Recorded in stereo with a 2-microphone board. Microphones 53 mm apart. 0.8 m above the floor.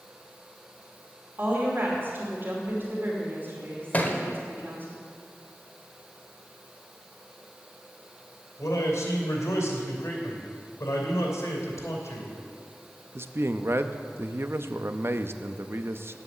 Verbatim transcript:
All your rats trying to jump into the river yesterday said it to be cancelled. What I have seen rejoices me greatly, but I do not say it to taunt you. This being read, the hearers were amazed, and the readers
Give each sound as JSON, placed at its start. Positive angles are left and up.
{"t": 1.4, "sound": "a woman speaking", "side_deg": -40, "distance_m": 3.0}
{"t": 3.9, "sound": "a thud", "side_deg": 30, "distance_m": 1.2}
{"t": 8.6, "sound": "a man speaking", "side_deg": 70, "distance_m": 2.5}
{"t": 13.2, "sound": "a man speaking", "side_deg": -50, "distance_m": 0.6}